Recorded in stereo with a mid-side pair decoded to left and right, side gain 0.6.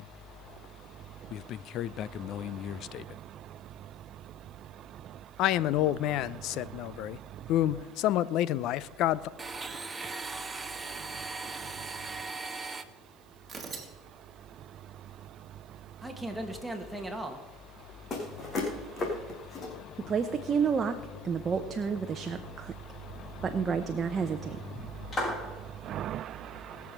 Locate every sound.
1.3 s a man speaking: 55° left, 0.5 m
5.4 s a man speaking: 65° left, 0.6 m
9.4 s a blender: 20° right, 1.0 m
13.5 s tearing paper: 25° right, 2.5 m
16.0 s a man speaking: 10° right, 2 m
18.1 s footsteps: 40° left, 4.5 m
20.0 s a woman speaking: 35° right, 0.9 m
25.1 s a clap: 25° left, 7.5 m